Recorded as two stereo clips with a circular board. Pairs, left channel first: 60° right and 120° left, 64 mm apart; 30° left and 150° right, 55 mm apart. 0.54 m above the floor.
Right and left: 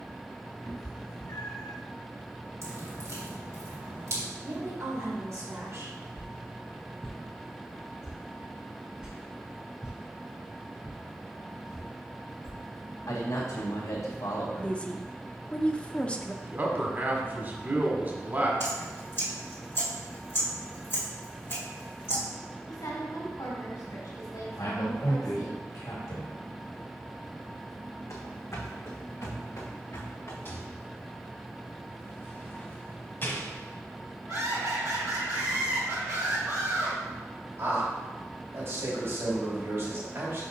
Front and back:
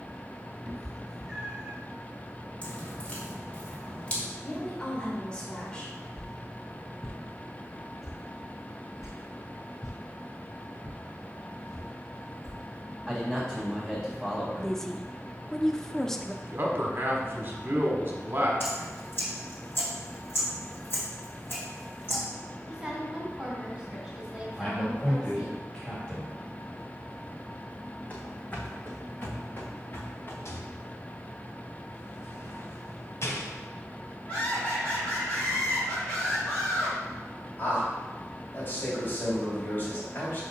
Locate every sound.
0.7 s a cat meowing: 70° right, 2 m; by 1.8 s 85° right, 0.5 m
2.6 s dripping: 90° left, 2.5 m
4.4 s a woman speaking: 95° left, 1.9 m
6.1 s a whoosh: 45° left, 2.5 m
13.1 s a man speaking: 50° right, 1.9 m
14.6 s a woman speaking: 35° right, 0.6 m
16.4 s a man speaking: 170° left, 1.5 m
18.6 s dripping: 10° right, 2.5 m
22.7 s a woman speaking: 75° right, 2.5 m
24.6 s a man speaking: 45° right, 2 m
28.1 s running footsteps: 35° right, 1.5 m; by 30.4 s 15° right, 2.5 m
30.4 s a rattle: 5° right, 1.1 m
34.3 s laughter: 90° left, 2.5 m
37.6 s a man speaking: 80° left, 3.5 m